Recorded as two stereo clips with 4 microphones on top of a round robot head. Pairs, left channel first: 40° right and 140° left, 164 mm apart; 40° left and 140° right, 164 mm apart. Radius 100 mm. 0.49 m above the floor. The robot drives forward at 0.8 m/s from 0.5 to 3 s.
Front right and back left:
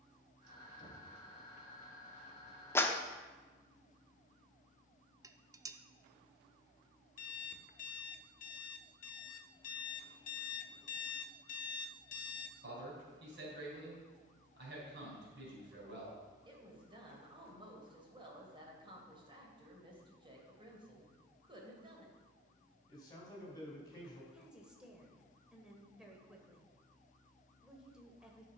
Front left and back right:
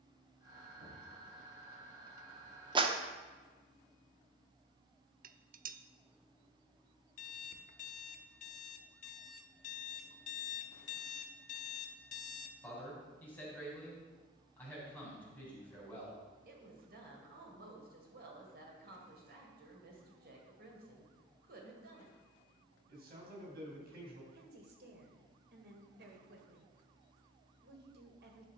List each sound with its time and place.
0.8 s knocking: 120° right, 4.5 m; by 1.2 s 125° right, 5 m
2.8 s a clap: 105° right, 0.8 m; by 3.0 s 125° right, 0.9 m
5.2 s dishes clattering: 155° right, 0.5 m
7.2 s an alarm clock: straight ahead, 0.7 m
12.6 s a man speaking: 120° left, 4 m
16.4 s a woman speaking: 160° right, 2.5 m
22.9 s a man speaking: 110° right, 3.5 m
24.3 s a woman speaking: 135° right, 1.8 m